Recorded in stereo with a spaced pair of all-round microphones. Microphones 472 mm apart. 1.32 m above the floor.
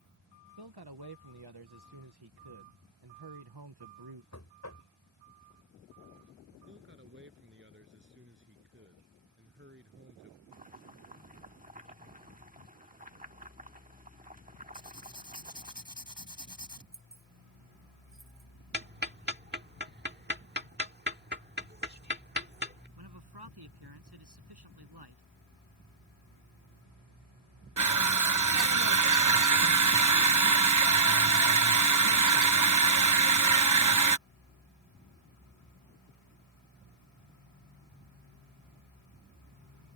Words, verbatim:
Phil got away from the others as soon as he could, and hurried home to brew. Phil got away from the others as soon as he could, and hurried home to. When of a frothy appearance, it is sufficiently light.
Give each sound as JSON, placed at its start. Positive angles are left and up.
{"t": 0.6, "sound": "a man speaking", "side_deg": -50}
{"t": 4.3, "sound": "knocking", "side_deg": 35}
{"t": 6.7, "sound": "a man speaking", "side_deg": -25}
{"t": 10.5, "sound": "boiling", "side_deg": -15}
{"t": 14.7, "sound": "writing", "side_deg": 45}
{"t": 16.9, "sound": "keys jangling", "side_deg": -60}
{"t": 18.7, "sound": "ticking", "side_deg": -20}
{"t": 23.0, "sound": "a man speaking", "side_deg": -55}
{"t": 27.8, "sound": "crushing", "side_deg": -40}